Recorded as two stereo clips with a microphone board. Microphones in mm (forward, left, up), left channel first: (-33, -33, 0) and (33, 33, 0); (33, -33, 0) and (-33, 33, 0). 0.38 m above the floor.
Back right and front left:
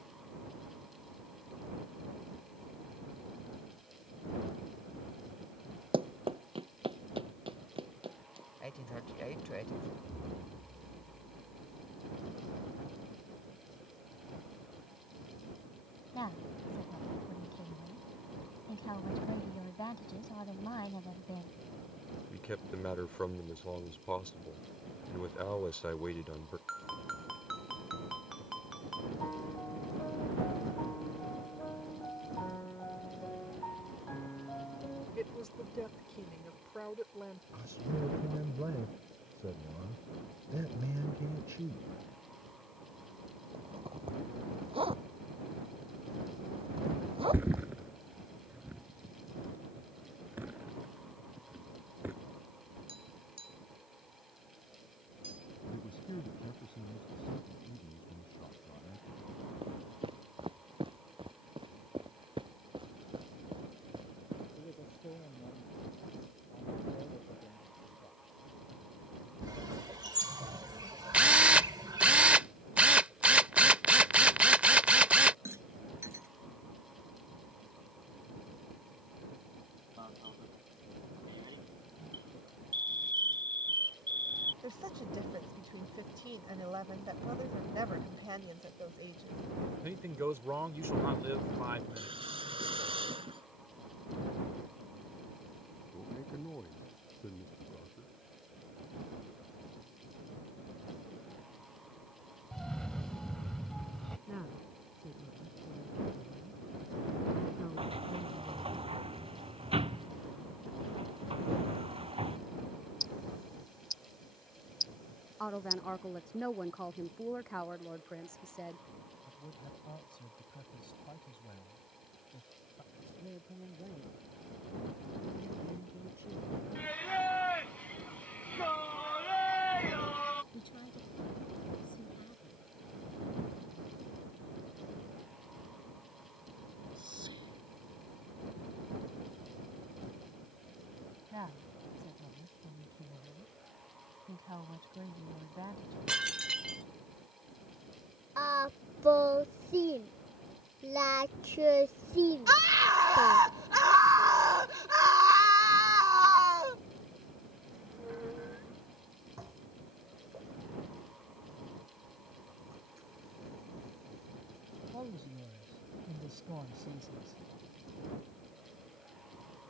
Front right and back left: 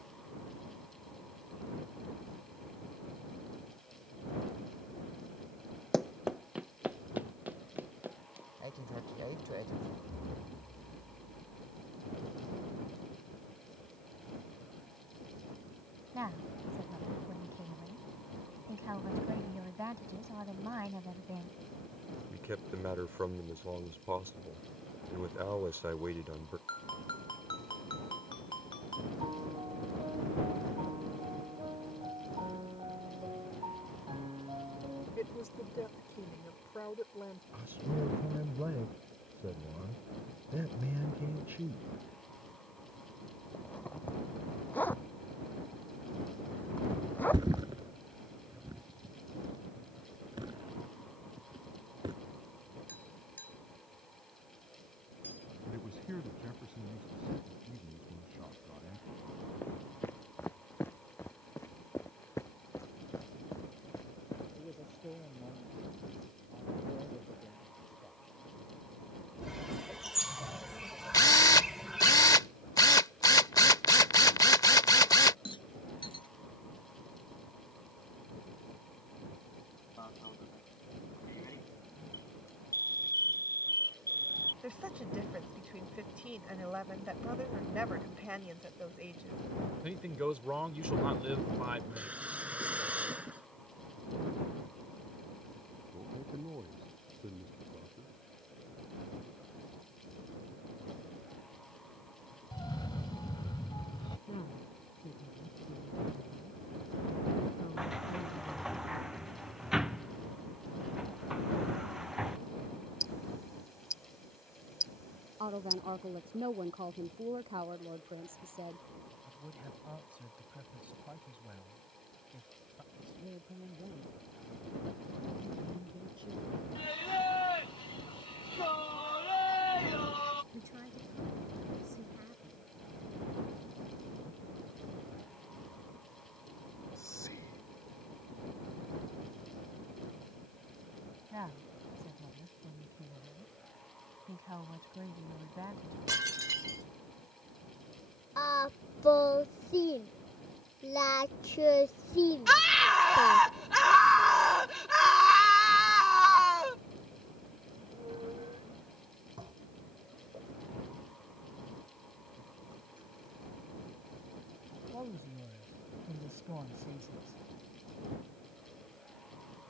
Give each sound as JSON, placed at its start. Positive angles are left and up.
{"t": 5.9, "sound": "running footsteps", "azimuth_deg": 40}
{"t": 8.6, "sound": "a man speaking", "azimuth_deg": 145}
{"t": 10.0, "sound": "an explosion", "azimuth_deg": -45}
{"t": 16.1, "sound": "a woman speaking", "azimuth_deg": -170}
{"t": 22.3, "sound": "a man speaking", "azimuth_deg": 160}
{"t": 26.7, "sound": "a ringtone", "azimuth_deg": -40}
{"t": 29.2, "sound": "a piano", "azimuth_deg": 160}
{"t": 35.2, "sound": "a woman speaking", "azimuth_deg": -60}
{"t": 37.5, "sound": "a man speaking", "azimuth_deg": 80}
{"t": 43.5, "sound": "a zipper", "azimuth_deg": 25}
{"t": 47.3, "sound": "a thud", "azimuth_deg": 110}
{"t": 52.9, "sound": "tapping", "azimuth_deg": 25}
{"t": 55.6, "sound": "a man speaking", "azimuth_deg": -150}
{"t": 59.6, "sound": "footsteps", "azimuth_deg": 25}
{"t": 64.5, "sound": "a man speaking", "azimuth_deg": -135}
{"t": 69.4, "sound": "a bird", "azimuth_deg": 55}
{"t": 71.1, "sound": "a drill", "azimuth_deg": -25}
{"t": 75.5, "sound": "a rattle", "azimuth_deg": -15}
{"t": 80.0, "sound": "an alarm", "azimuth_deg": 10}
{"t": 84.6, "sound": "a woman speaking", "azimuth_deg": 65}
{"t": 89.8, "sound": "a man speaking", "azimuth_deg": 75}
{"t": 91.9, "sound": "a whoosh", "azimuth_deg": 60}
{"t": 95.9, "sound": "a man speaking", "azimuth_deg": 165}
{"t": 102.5, "sound": "a cough", "azimuth_deg": -55}
{"t": 104.3, "sound": "a woman speaking", "azimuth_deg": -40}
{"t": 107.8, "sound": "a sliding door", "azimuth_deg": 50}
{"t": 113.0, "sound": "ticking", "azimuth_deg": -95}
{"t": 115.4, "sound": "a woman speaking", "azimuth_deg": 140}
{"t": 119.3, "sound": "a man speaking", "azimuth_deg": -150}
{"t": 122.9, "sound": "a man speaking", "azimuth_deg": 110}
{"t": 126.8, "sound": "singing", "azimuth_deg": -60}
{"t": 130.5, "sound": "a woman speaking", "azimuth_deg": -170}
{"t": 136.9, "sound": "whispering", "azimuth_deg": 10}
{"t": 141.3, "sound": "a woman speaking", "azimuth_deg": 85}
{"t": 146.1, "sound": "dishes clattering", "azimuth_deg": 120}
{"t": 148.4, "sound": "singing", "azimuth_deg": -5}
{"t": 152.5, "sound": "a scream", "azimuth_deg": 50}
{"t": 157.7, "sound": "a squeak", "azimuth_deg": 120}
{"t": 159.4, "sound": "dishes clattering", "azimuth_deg": 105}
{"t": 164.9, "sound": "a man speaking", "azimuth_deg": 80}